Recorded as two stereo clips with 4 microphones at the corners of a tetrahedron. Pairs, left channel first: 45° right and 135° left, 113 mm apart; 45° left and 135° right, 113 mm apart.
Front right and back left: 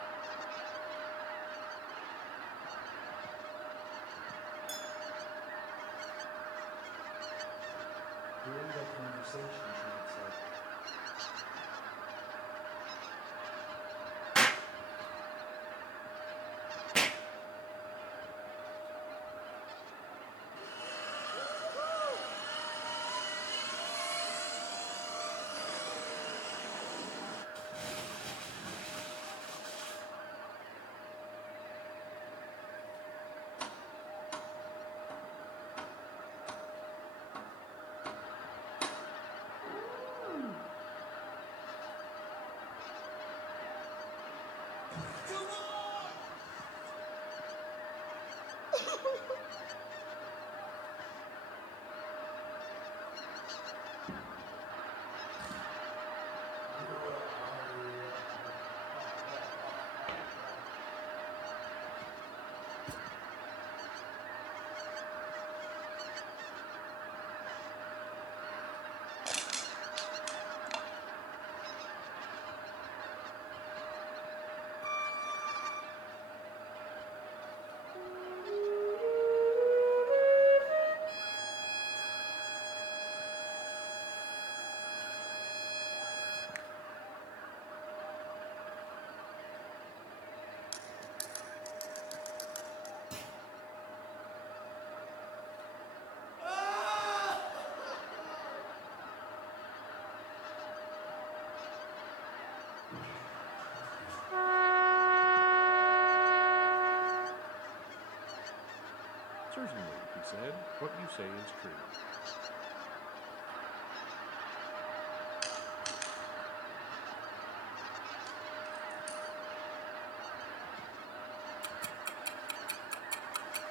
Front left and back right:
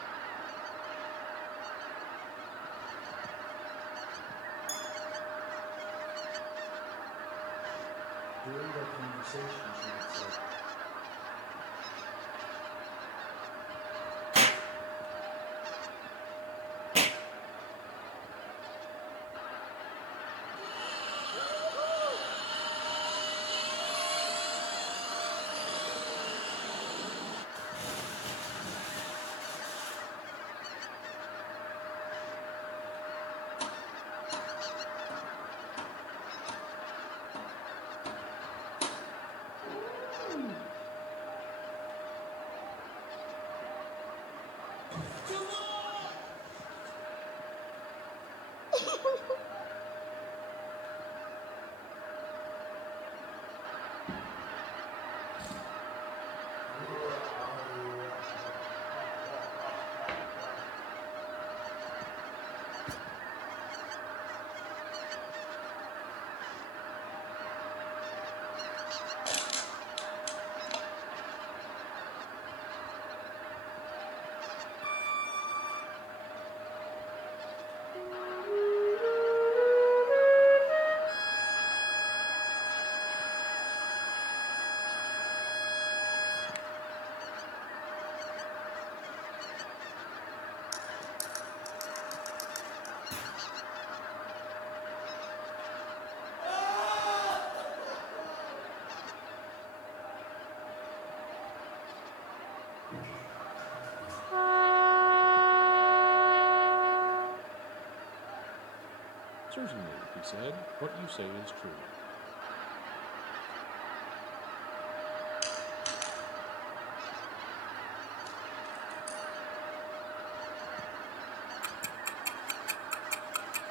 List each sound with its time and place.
4.7 s a bell: 45° left, 6.5 m
8.4 s a man speaking: 120° right, 5 m
14.3 s an explosion: 130° right, 1.4 m
20.6 s a splash: 110° right, 1.5 m
27.6 s crumpling: 35° left, 7.5 m
33.6 s tapping: 35° left, 3 m
39.6 s a cat meowing: 65° left, 3 m
44.9 s a shout: 110° right, 4 m
48.7 s a giggle: 5° left, 1.2 m
54.1 s a drawer: 85° left, 8.5 m
56.7 s laughter: 125° left, 6.5 m
60.1 s a cupboard door: 140° left, 6 m
62.9 s a thud: 175° left, 0.8 m
69.2 s crushing: 50° left, 1.9 m
74.8 s a violin: 10° left, 4 m
78.0 s a flute: 125° left, 4.5 m
81.1 s a violin: 5° right, 2.5 m
86.5 s a finger snap: 70° left, 1.0 m
90.7 s cutlery clinking: 75° right, 3.5 m
93.1 s a clunk: 50° left, 6.5 m
96.4 s crying: 50° left, 6.5 m
102.9 s dripping: 10° right, 9 m
104.3 s a trumpet: 175° right, 0.5 m
109.5 s a man speaking: 155° right, 1.2 m
115.4 s crushing: 40° left, 6 m
121.6 s ticking: 170° left, 1.0 m